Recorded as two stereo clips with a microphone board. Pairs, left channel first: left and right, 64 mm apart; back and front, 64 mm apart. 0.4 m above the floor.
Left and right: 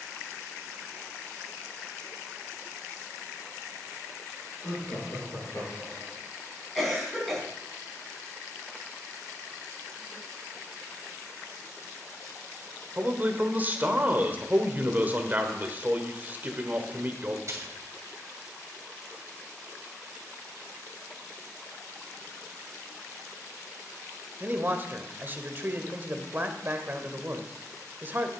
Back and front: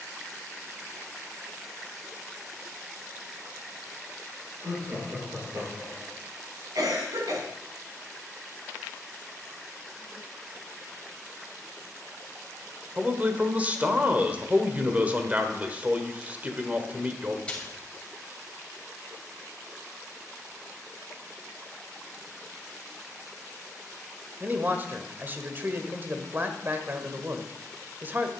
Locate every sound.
4.6 s laughter: 50° left, 6.5 m; by 6.2 s 55° left, 7.5 m
6.8 s a cough: 5° left, 4 m
13.0 s a man speaking: 50° right, 1.2 m
17.5 s a splash: 110° right, 2.5 m
24.4 s a man speaking: 45° right, 1.1 m